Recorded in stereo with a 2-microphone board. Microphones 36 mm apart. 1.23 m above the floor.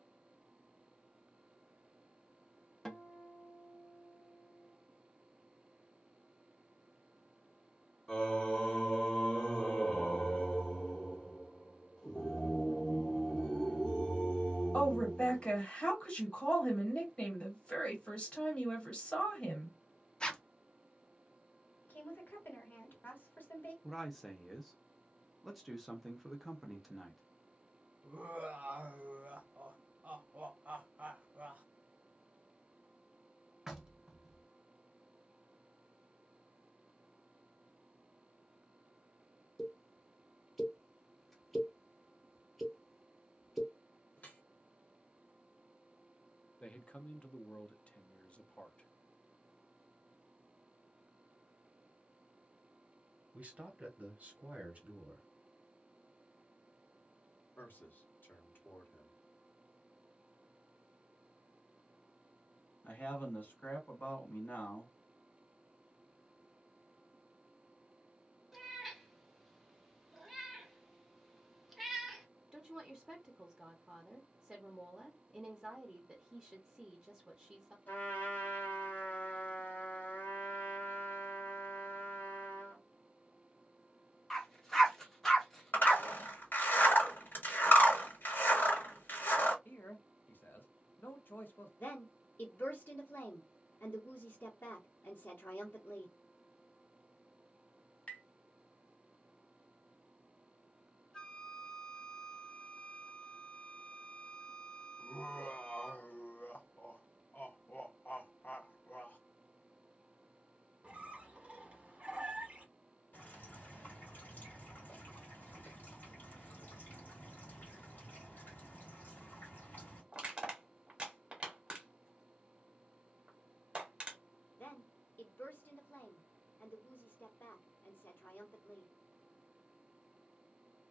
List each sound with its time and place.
2.9 s a guitar: 15° left (ahead or behind), 0.5 m
8.1 s singing: 20° left (ahead or behind), 0.8 m
14.7 s a woman speaking: 30° left (ahead or behind), 1.4 m
20.2 s a zipper: 25° left (ahead or behind), 0.7 m
21.8 s a woman speaking: 75° left (ahead or behind), 1.4 m
23.8 s a man speaking: centre (ahead or behind), 0.6 m
28.0 s laughter: 45° right (ahead or behind), 1.0 m
33.7 s knocking: 10° right (ahead or behind), 0.8 m
39.6 s a pop: 5° left (ahead or behind), 1.0 m
44.2 s dripping: 55° left (ahead or behind), 1.0 m
46.6 s a man speaking: 35° left (ahead or behind), 0.5 m
53.3 s a man speaking: 45° right (ahead or behind), 1.1 m
57.6 s a man speaking: 70° left (ahead or behind), 1.1 m
62.8 s a man speaking: 65° left (ahead or behind), 1.6 m
68.5 s a cat meowing: centre (ahead or behind), 0.9 m
72.5 s a woman speaking: 5° right (ahead or behind), 0.7 m
77.9 s a trumpet: 60° left (ahead or behind), 1.5 m
84.3 s a dog barking: 10° left (ahead or behind), 0.8 m
85.7 s a zipper: 75° left (ahead or behind), 1.4 m
89.7 s a man speaking: 75° left (ahead or behind), 0.7 m
91.8 s a woman speaking: 75° left (ahead or behind), 1.1 m
98.1 s tapping: 45° left (ahead or behind), 0.9 m
101.1 s a flute: 20° left (ahead or behind), 0.7 m
105.0 s laughter: 65° left (ahead or behind), 0.9 m
110.8 s a squeak: 40° right (ahead or behind), 0.9 m
113.1 s dripping: 60° left (ahead or behind), 1.5 m
120.1 s crushing: 35° right (ahead or behind), 1.1 m
124.6 s a woman speaking: 75° left (ahead or behind), 1.2 m